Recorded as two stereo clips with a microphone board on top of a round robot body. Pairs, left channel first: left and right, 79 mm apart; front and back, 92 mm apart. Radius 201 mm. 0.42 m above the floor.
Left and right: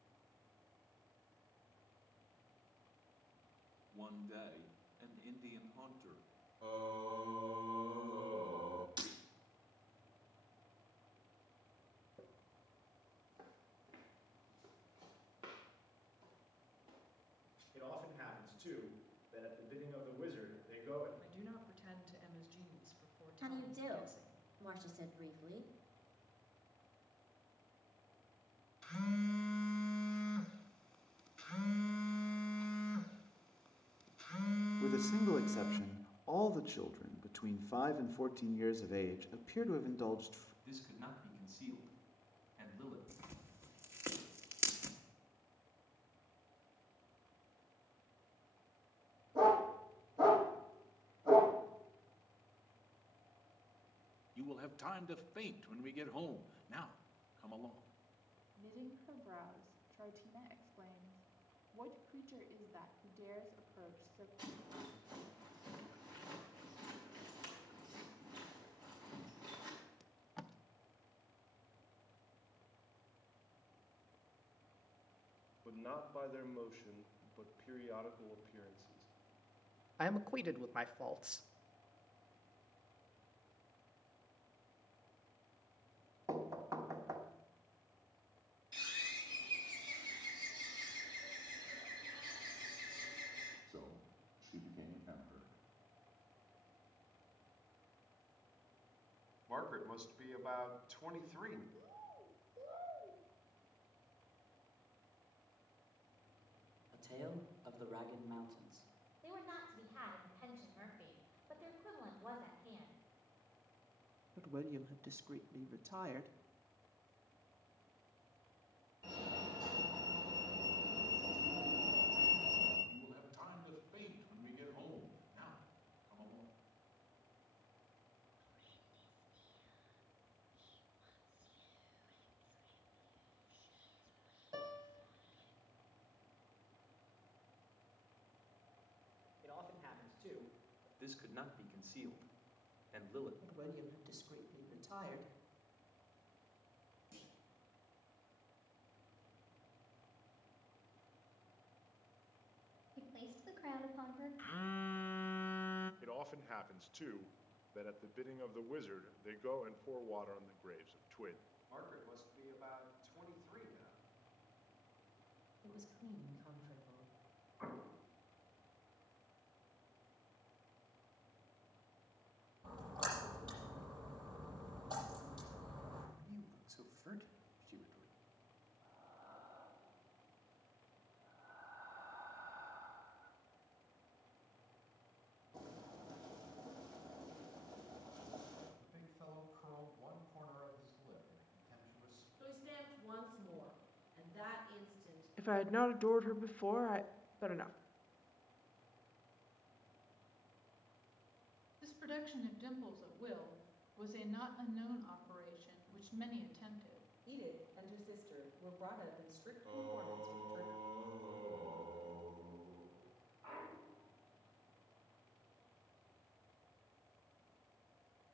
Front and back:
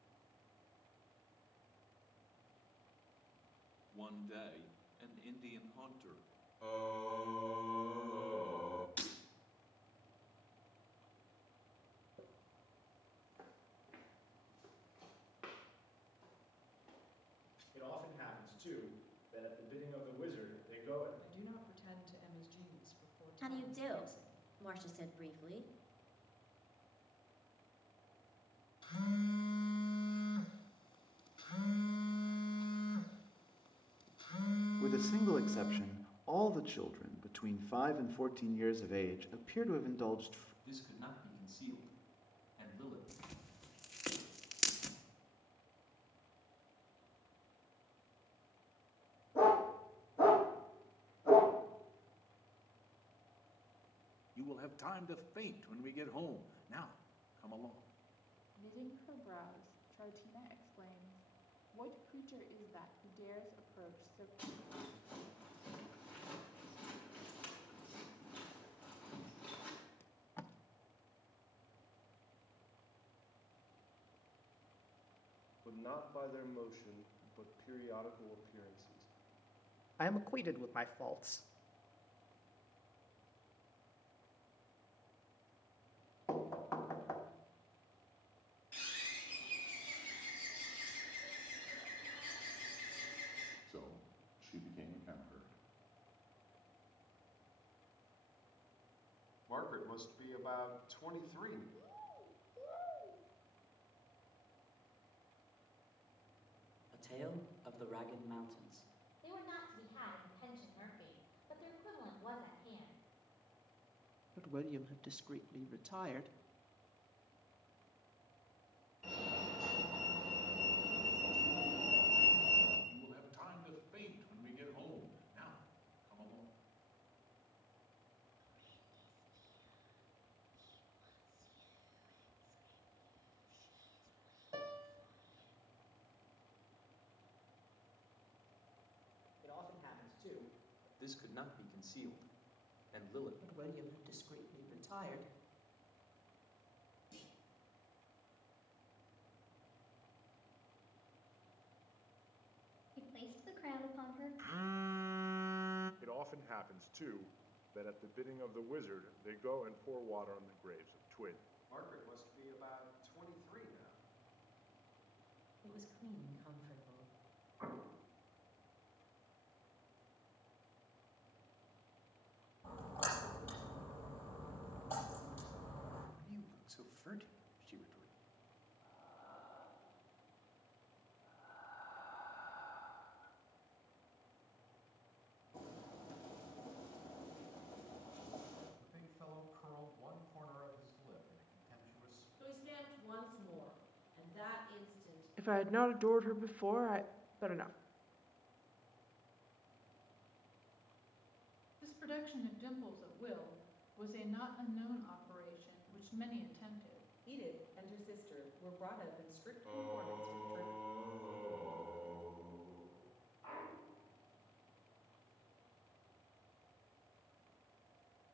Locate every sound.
3.9 s a man speaking: 95° right, 1.5 m
6.6 s singing: 85° right, 0.8 m
9.0 s breaking glass: 70° right, 2.5 m
12.2 s footsteps: 165° right, 0.6 m; by 17.6 s 95° right, 4.5 m
17.7 s a man speaking: 50° right, 6.5 m
21.2 s a woman speaking: 25° right, 3 m
23.4 s a woman speaking: 90° right, 1.7 m
28.8 s a phone buzzing: 5° left, 1.3 m
34.8 s a man speaking: 65° left, 0.8 m
40.6 s a man speaking: 30° right, 4 m
43.1 s tearing paper: 85° right, 1.5 m
49.4 s a dog barking: 65° right, 5 m
54.4 s a man speaking: 10° left, 0.9 m
58.6 s a woman speaking: 50° right, 1.9 m
64.4 s a rattle: 70° right, 4.5 m
70.0 s tape being pulled: 5° left, 0.8 m
75.7 s a man speaking: straight ahead, 1.2 m
80.0 s a man speaking: 30° right, 0.8 m
86.3 s knocking: 55° right, 1.4 m
88.7 s a bird: 65° right, 4.5 m
93.7 s a man speaking: 95° right, 1.5 m
99.5 s a man speaking: 20° right, 1.9 m
101.7 s a bird: 80° right, 1.6 m
106.9 s a man speaking: 90° right, 3 m
109.2 s a woman speaking: 30° right, 2 m
114.4 s a woman speaking: 110° right, 0.8 m
119.0 s a fire alarm: 85° right, 3.5 m
122.9 s a man speaking: 105° right, 4 m
128.4 s whispering: 150° right, 1.8 m
134.5 s a piano: 125° right, 1.5 m
139.4 s a man speaking: 30° right, 1.9 m
141.0 s a man speaking: 30° right, 1.6 m
143.4 s a woman speaking: 120° right, 2.5 m
147.1 s a clunk: 35° right, 7 m
153.0 s a woman speaking: 75° right, 4.5 m
154.4 s a phone buzzing: 140° left, 0.5 m
156.0 s a man speaking: straight behind, 0.8 m
161.7 s a man speaking: 55° right, 3.5 m
165.6 s a woman speaking: 115° right, 3 m
167.6 s an explosion: 155° right, 1.1 m
172.6 s a splash: 65° right, 7.5 m
176.2 s a man speaking: 90° right, 1.5 m
178.8 s breathing: 55° right, 1.7 m
185.5 s boiling: 55° right, 3.5 m
188.8 s a man speaking: 120° right, 4 m
192.4 s a woman speaking: 50° right, 7 m
195.4 s a woman speaking: 130° left, 0.7 m
201.8 s a woman speaking: 70° right, 3 m
207.3 s a woman speaking: 65° right, 2 m
209.7 s singing: 105° right, 0.5 m
213.4 s a clunk: 65° right, 7.5 m